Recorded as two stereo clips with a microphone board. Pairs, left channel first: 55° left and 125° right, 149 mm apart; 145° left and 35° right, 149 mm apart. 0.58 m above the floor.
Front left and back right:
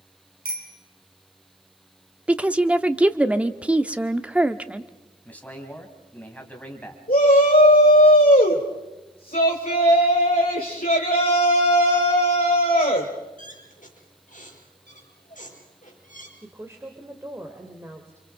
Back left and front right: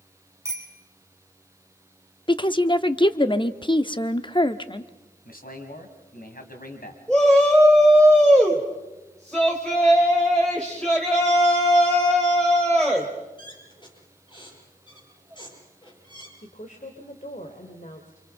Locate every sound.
0.5 s a bicycle bell: 105° right, 3.5 m
2.3 s a woman speaking: 160° left, 0.8 m
5.2 s a man speaking: 135° left, 3 m
7.1 s a shout: 60° left, 2 m
13.4 s a squeak: 85° left, 5 m
16.4 s a woman speaking: 165° left, 2.0 m